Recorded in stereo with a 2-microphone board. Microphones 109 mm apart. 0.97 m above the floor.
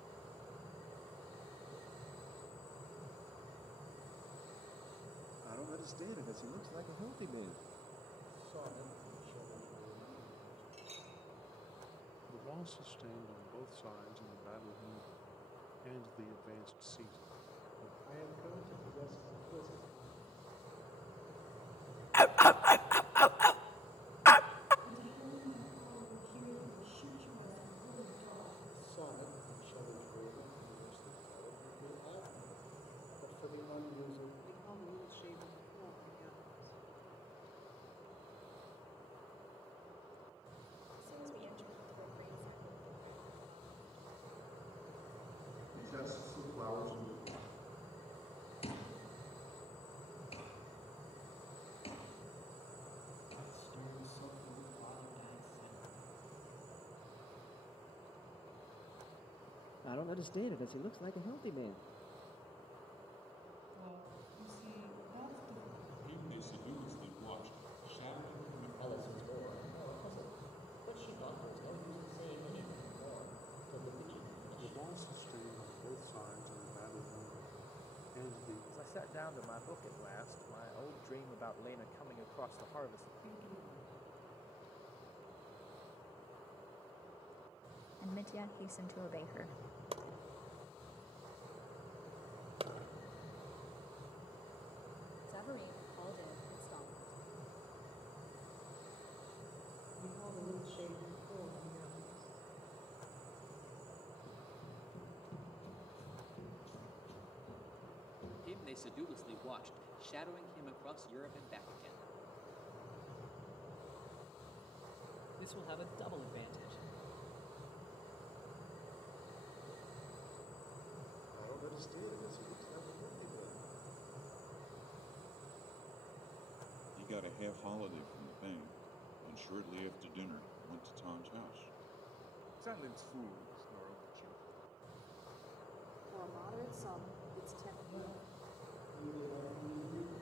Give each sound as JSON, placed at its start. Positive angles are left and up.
{"t": 5.4, "sound": "a man speaking", "side_deg": -35, "distance_m": 2.5}
{"t": 8.3, "sound": "a man speaking", "side_deg": -65, "distance_m": 3.5}
{"t": 10.7, "sound": "a clink", "side_deg": -75, "distance_m": 6.5}
{"t": 12.3, "sound": "a man speaking", "side_deg": 5, "distance_m": 0.7}
{"t": 18.1, "sound": "a man speaking", "side_deg": 5, "distance_m": 4.0}
{"t": 22.1, "sound": "a dog barking", "side_deg": 25, "distance_m": 0.5}
{"t": 24.9, "sound": "a woman speaking", "side_deg": -75, "distance_m": 8.5}
{"t": 28.7, "sound": "a man speaking", "side_deg": 65, "distance_m": 3.0}
{"t": 34.4, "sound": "a woman speaking", "side_deg": 20, "distance_m": 2.0}
{"t": 41.0, "sound": "a woman speaking", "side_deg": -80, "distance_m": 3.5}
{"t": 45.8, "sound": "a man speaking", "side_deg": -25, "distance_m": 10.0}
{"t": 47.3, "sound": "an alarm clock", "side_deg": 60, "distance_m": 7.0}
{"t": 53.5, "sound": "a man speaking", "side_deg": 80, "distance_m": 6.0}
{"t": 59.8, "sound": "a man speaking", "side_deg": 45, "distance_m": 0.7}
{"t": 63.8, "sound": "a woman speaking", "side_deg": -85, "distance_m": 5.5}
{"t": 66.0, "sound": "a man speaking", "side_deg": 70, "distance_m": 6.5}
{"t": 68.8, "sound": "a man speaking", "side_deg": 70, "distance_m": 3.5}
{"t": 74.6, "sound": "a man speaking", "side_deg": 25, "distance_m": 2.0}
{"t": 78.7, "sound": "a man speaking", "side_deg": 25, "distance_m": 0.6}
{"t": 83.2, "sound": "a woman speaking", "side_deg": 15, "distance_m": 8.5}
{"t": 88.0, "sound": "a woman speaking", "side_deg": 25, "distance_m": 0.7}
{"t": 89.9, "sound": "chopping", "side_deg": -65, "distance_m": 2.5}
{"t": 95.3, "sound": "a woman speaking", "side_deg": 45, "distance_m": 1.7}
{"t": 100.0, "sound": "a woman speaking", "side_deg": 5, "distance_m": 4.5}
{"t": 104.3, "sound": "running footsteps", "side_deg": 60, "distance_m": 9.0}
{"t": 108.4, "sound": "a man speaking", "side_deg": 5, "distance_m": 2.0}
{"t": 115.4, "sound": "a man speaking", "side_deg": 45, "distance_m": 1.4}
{"t": 121.3, "sound": "a man speaking", "side_deg": 45, "distance_m": 3.0}
{"t": 127.0, "sound": "a man speaking", "side_deg": -80, "distance_m": 1.1}
{"t": 132.6, "sound": "a man speaking", "side_deg": -35, "distance_m": 1.2}
{"t": 136.1, "sound": "a woman speaking", "side_deg": -30, "distance_m": 2.5}
{"t": 137.8, "sound": "a man speaking", "side_deg": 55, "distance_m": 7.0}